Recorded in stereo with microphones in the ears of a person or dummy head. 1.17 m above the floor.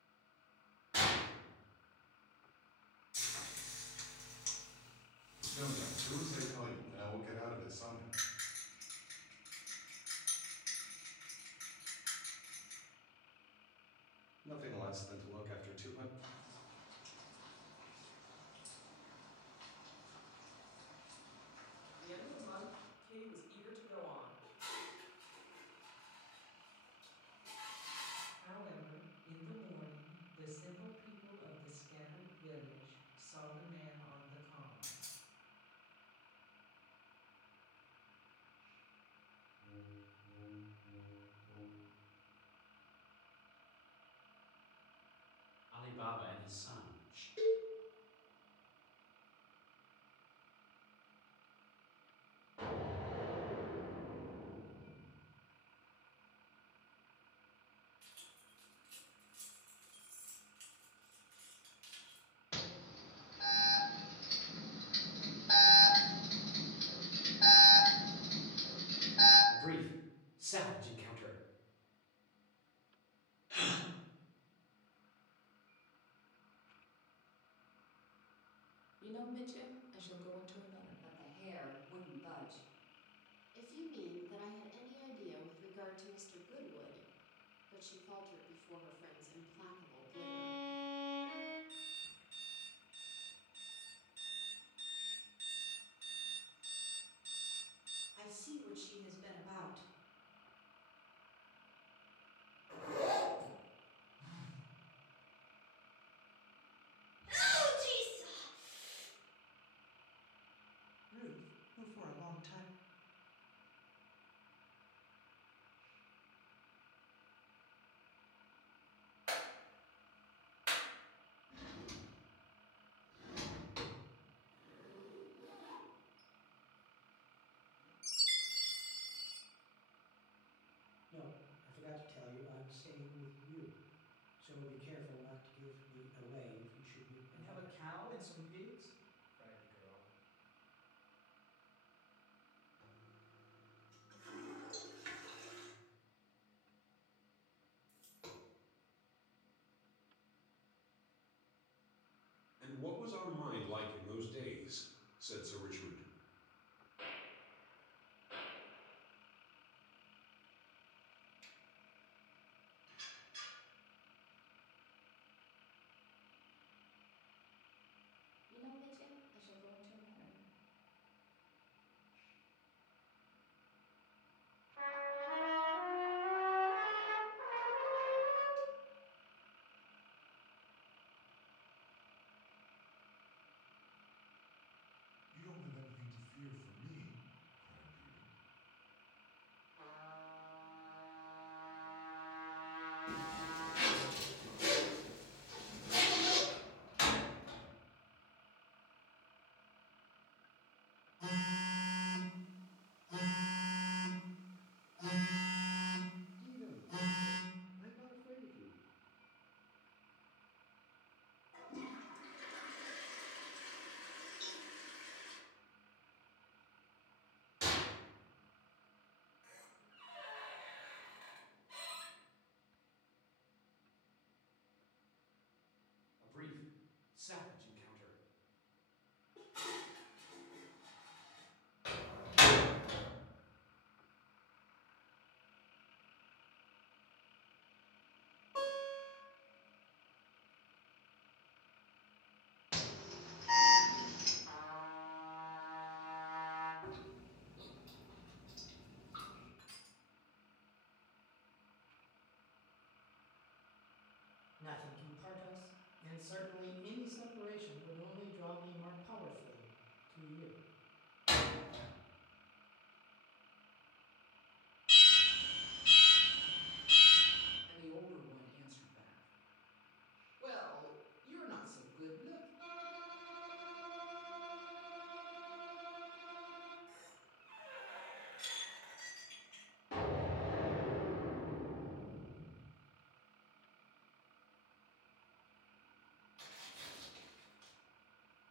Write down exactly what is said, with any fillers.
No, no, do as I tell you, and I will get out of it somehow. Nothing less than to look after two hundred. At the end of the month, Katie was eager to go on. However, in the morning, the simple people of the scattered village saw the man on the common. Ali Baba and his son. A brief, savage encounter. You know, Midget, I shall go into another. But the hair wouldn't budge. If you mean that I had any idea with regard to Mister Goodwood, but she faltered before her friend's implacable glitter. I see what she has been about. Ruth, who for a long time No, I forgot to tell you I'm staying with you. So be careful not to give me away if you should be. And have a cow and some pigs? Right, girl. And what was our mind like in those days? Said Sir Richard. You know, Midget, I shall go into another. You don't have anything to fear from me, A brief, savage encounter. Nothing can part us, and certainly any separation would only draw me more powerfully to you. And the older one answered back, well, you're not so good looking.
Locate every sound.
0.9 s a gunshot: 10° right (ahead or behind), 0.9 m
3.1 s frying: 55° left (ahead or behind), 1.5 m
5.5 s a man speaking: 10° left (ahead or behind), 1.7 m
8.1 s a bell: 30° left (ahead or behind), 1.4 m
14.4 s a man speaking: 15° right (ahead or behind), 0.6 m
16.2 s frying: 45° left (ahead or behind), 1.0 m
21.9 s a woman speaking: 65° left (ahead or behind), 0.9 m
24.4 s dishes clattering: 45° left (ahead or behind), 1.4 m
28.4 s a woman speaking: 20° right (ahead or behind), 0.9 m
34.8 s a camera shutter: 35° left (ahead or behind), 1.1 m
39.6 s a whoosh: 50° left (ahead or behind), 1.7 m
45.7 s a man speaking: 60° left (ahead or behind), 1.5 m
47.4 s a cowbell: 10° right (ahead or behind), 0.6 m
52.6 s an explosion: 15° right (ahead or behind), 1.1 m
58.0 s keys jangling: 55° right (ahead or behind), 0.6 m
62.5 s an alarm: 20° left (ahead or behind), 1.3 m
69.5 s a man speaking: 45° left (ahead or behind), 1.7 m
73.5 s a gasp: 20° left (ahead or behind), 0.7 m
79.0 s a woman speaking: 40° left (ahead or behind), 0.6 m
81.0 s a woman speaking: 55° left (ahead or behind), 1.7 m
83.5 s a woman speaking: 50° left (ahead or behind), 0.8 m
90.1 s a violin: 5° left (ahead or behind), 0.6 m
91.7 s an alarm clock: 10° right (ahead or behind), 0.7 m
98.2 s a woman speaking: 40° right (ahead or behind), 0.7 m
102.7 s a zipper: 20° left (ahead or behind), 1.3 m
104.2 s a phone buzzing: 10° right (ahead or behind), 1.1 m
107.2 s a shout: 20° right (ahead or behind), 0.8 m
111.1 s a woman speaking: 60° left (ahead or behind), 0.5 m
119.3 s a clap: 30° right (ahead or behind), 0.9 m
121.5 s a drawer: 5° right (ahead or behind), 1.6 m
124.5 s a zipper: 30° right (ahead or behind), 1.3 m
128.0 s a chime: 55° right (ahead or behind), 0.9 m
131.1 s a man speaking: 35° left (ahead or behind), 1.0 m
137.3 s a man speaking: 10° right (ahead or behind), 0.8 m
142.8 s a toilet flushing: 80° right, 0.7 m
144.7 s a cowbell: 15° right (ahead or behind), 0.6 m
147.9 s a dropped coin: 10° right (ahead or behind), 0.7 m
152.6 s a man speaking: 15° left (ahead or behind), 0.8 m
157.0 s a gunshot: 5° left (ahead or behind), 1.4 m
161.4 s a finger snap: 30° right (ahead or behind), 0.9 m
162.9 s a squeak: 35° right (ahead or behind), 1.3 m
168.5 s a woman speaking: 55° left (ahead or behind), 1.4 m
174.8 s a trumpet: 35° left (ahead or behind), 1.4 m
178.6 s a cowbell: 45° right (ahead or behind), 0.9 m
185.3 s a man speaking: 55° left (ahead or behind), 1.7 m
189.8 s a trumpet: 25° right (ahead or behind), 0.7 m
193.1 s a zipper: 60° left (ahead or behind), 1.5 m
196.5 s a door slam: 60° left (ahead or behind), 0.6 m
201.2 s a phone buzzing: 40° left (ahead or behind), 1.1 m
206.4 s a man speaking: 15° left (ahead or behind), 0.5 m
211.5 s a toilet flushing: 65° left (ahead or behind), 0.7 m
214.4 s a cowbell: centre (ahead or behind), 1.3 m
217.6 s a gunshot: 20° right (ahead or behind), 0.7 m
219.4 s a squeak: 5° right (ahead or behind), 1.7 m
226.2 s a man speaking: 65° left (ahead or behind), 1.2 m
229.3 s dishes clattering: 20° left (ahead or behind), 1.0 m
231.8 s a door slam: 70° left (ahead or behind), 0.6 m
238.6 s a guitar: centre (ahead or behind), 1.5 m
242.7 s an alarm: centre (ahead or behind), 1.1 m
244.4 s a trumpet: 45° left (ahead or behind), 1.6 m
246.8 s chewing: 10° right (ahead or behind), 1.1 m
249.6 s crushing: centre (ahead or behind), 1.6 m
254.6 s a man speaking: 30° left (ahead or behind), 0.9 m
261.3 s a door slam: 25° left (ahead or behind), 0.8 m
264.9 s an alarm: 35° left (ahead or behind), 1.4 m
267.7 s a woman speaking: 30° right (ahead or behind), 0.8 m
272.6 s a violin: 30° right (ahead or behind), 0.5 m
276.9 s a squeak: 45° right (ahead or behind), 0.5 m
278.4 s a clink: 30° left (ahead or behind), 1.6 m
279.9 s an explosion: 40° left (ahead or behind), 0.9 m
286.4 s tearing paper: 40° right (ahead or behind), 1.1 m